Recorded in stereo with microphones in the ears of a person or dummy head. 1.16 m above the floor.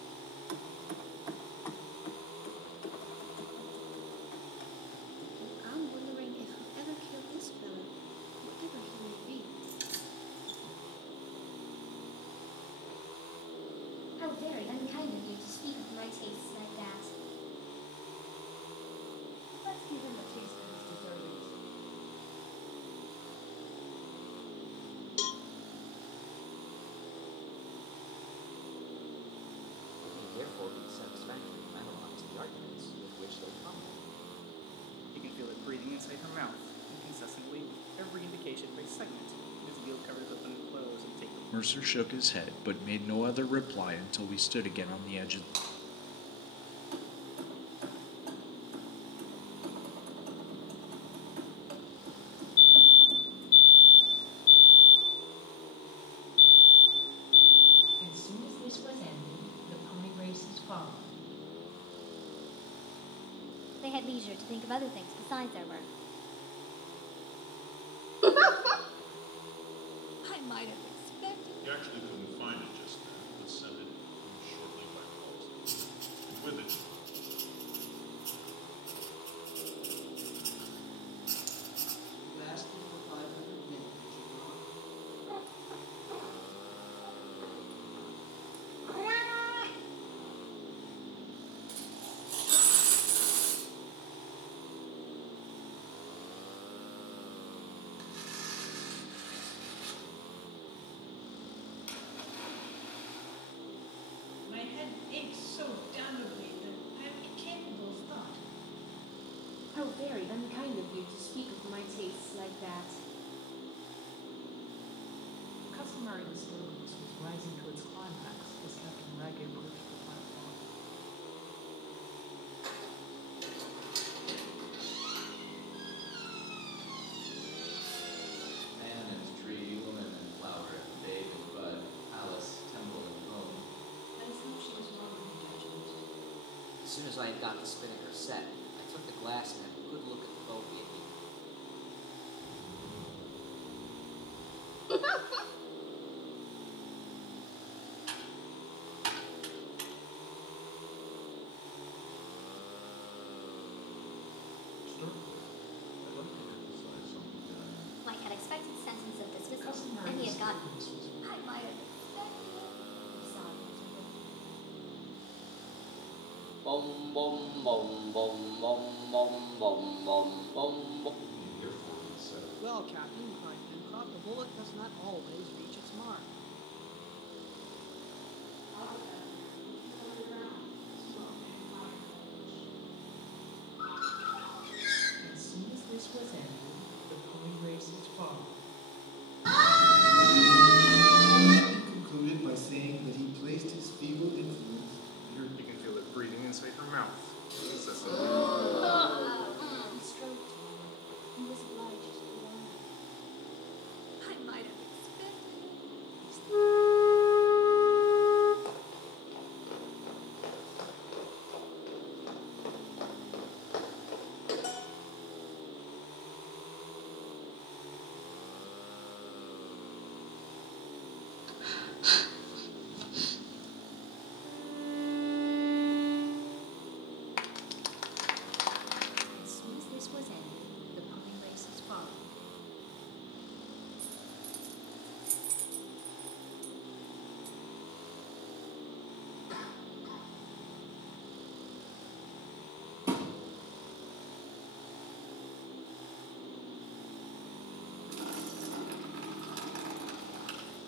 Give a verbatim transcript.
I'm wondering if whoever killed this fellow, whoever he may be. How very unkind of you to speak of my tastes like that. Let's give him a taste of his desserts. Therefore be satisfactory to analyze the arguments with which they come. You can feel it breathing inside her mouth, incessantly, with every indication of excitement. His veil covers open and close and take. Mercer shook his head, but made no other reply until we stood again on the edge of the... They had leisure to think of other things besides their work. I might have expected. You actually couldn't find it just then. Let's send it shortly by post. And with it. You asked me for five hundred minutes, so damnably that I am incapable of thought. How very unkind of you to speak of my tastes like that. Customary disturbance was rising to its climax as Captain Ragge approached the platform. Man and tree, woman and flower, babe and bud, palace, temple and throne. That is how she was wrong in her judgment. As soon as I had got the spinnaker set, I took the glass and had a good look at the boat we had made. Like an expected sentence of dismissal, and he had gotten. I might have expected. Bom bom bom bom bom bom bom bom bom bom. Well, Captain, cried Pencroft, the bullet does not always reach its mark. As soon as this was ended, the pony races followed. He concluded by saying that he placed his feeble influence. You can feel it breathing inside her mouth. Incessantly. He stroked her. He was obliged to go on. I might have expected.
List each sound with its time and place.
0.5 s keys jangling: 60° right (ahead or behind), 0.8 m; by 5.3 s 60° left (ahead or behind), 2.5 m
5.4 s a woman speaking: 40° right (ahead or behind), 1.0 m
9.6 s keys jangling: 5° right (ahead or behind), 2 m
14.2 s a woman speaking: 25° left (ahead or behind), 6.5 m
19.6 s a woman speaking: 25° left (ahead or behind), 1.4 m
25.2 s a cowbell: 45° left (ahead or behind), 0.6 m
30.0 s a man speaking: 30° right (ahead or behind), 1.9 m
35.1 s a man speaking: 50° right (ahead or behind), 0.8 m
41.5 s a man speaking: 45° left (ahead or behind), 0.7 m
45.5 s breaking glass: 40° right (ahead or behind), 5.5 m
46.9 s keys jangling: 55° right (ahead or behind), 1.8 m
52.6 s a fire alarm: 50° left (ahead or behind), 1.6 m
58.0 s a woman speaking: 10° left (ahead or behind), 4.5 m
63.8 s a woman speaking: 15° right (ahead or behind), 0.7 m
68.2 s a giggle: 20° right (ahead or behind), 0.7 m
70.2 s a woman speaking: 25° left (ahead or behind), 0.6 m
71.6 s a man speaking: 60° right (ahead or behind), 4 m
75.7 s writing: 15° right (ahead or behind), 1.8 m
82.2 s a woman speaking: 35° left (ahead or behind), 7.5 m
85.3 s a cat meowing: 20° right (ahead or behind), 1.5 m
91.7 s a dropped coin: 75° right (ahead or behind), 4.5 m
98.0 s tearing paper: 85° right, 3.5 m
101.9 s a splash: 15° left (ahead or behind), 5 m
104.4 s a woman speaking: 35° right (ahead or behind), 5.5 m
109.7 s a woman speaking: 15° right (ahead or behind), 1.1 m
115.7 s a woman speaking: 15° right (ahead or behind), 3 m
122.6 s a squeak: 20° right (ahead or behind), 5.5 m
128.8 s a man speaking: 10° right (ahead or behind), 8.5 m
134.2 s a woman speaking: 80° left, 8.5 m
136.8 s a man speaking: 30° right (ahead or behind), 2 m
142.4 s footsteps: 25° left (ahead or behind), 6.5 m
144.9 s a giggle: centre (ahead or behind), 0.9 m
148.1 s typing on a keyboard: 80° right, 3.5 m
154.8 s a man speaking: 35° left (ahead or behind), 3.5 m
158.0 s a woman speaking: 40° left (ahead or behind), 2.0 m
159.5 s a woman speaking: 10° left (ahead or behind), 9.5 m
161.2 s a woman speaking: 25° right (ahead or behind), 3 m
166.7 s singing: 20° right (ahead or behind), 1.3 m
171.2 s a man speaking: 30° left (ahead or behind), 8 m
172.6 s a man speaking: 25° right (ahead or behind), 0.5 m
178.7 s a woman speaking: 15° right (ahead or behind), 7 m
183.8 s a bird: 75° left (ahead or behind), 2.5 m
185.2 s a woman speaking: 55° right (ahead or behind), 4 m
189.4 s a siren: 85° right, 6 m; by 191.6 s 80° right, 5.5 m
191.7 s a man speaking: 80° right, 6.5 m
195.6 s a man speaking: 65° left (ahead or behind), 1.7 m
197.5 s a gasp: 20° left (ahead or behind), 1.1 m
199.9 s a woman speaking: 5° right (ahead or behind), 3 m
204.2 s a woman speaking: 55° right (ahead or behind), 1.5 m
206.5 s a flute: 15° left (ahead or behind), 0.6 m
208.7 s running footsteps: 65° left (ahead or behind), 6 m; by 214.5 s 70° left (ahead or behind), 9 m
214.6 s a bell: 40° left (ahead or behind), 2.5 m
221.5 s breathing: 25° right (ahead or behind), 0.6 m
224.4 s a violin: 70° right (ahead or behind), 1.1 m
227.4 s a clap: 60° left (ahead or behind), 0.9 m
229.3 s a woman speaking: 90° right, 1.8 m
234.0 s keys jangling: 60° right (ahead or behind), 3.5 m
239.5 s a cough: 70° left (ahead or behind), 8.5 m
243.1 s a thud: 20° right (ahead or behind), 3.5 m
248.1 s a splash: 75° right (ahead or behind), 6.5 m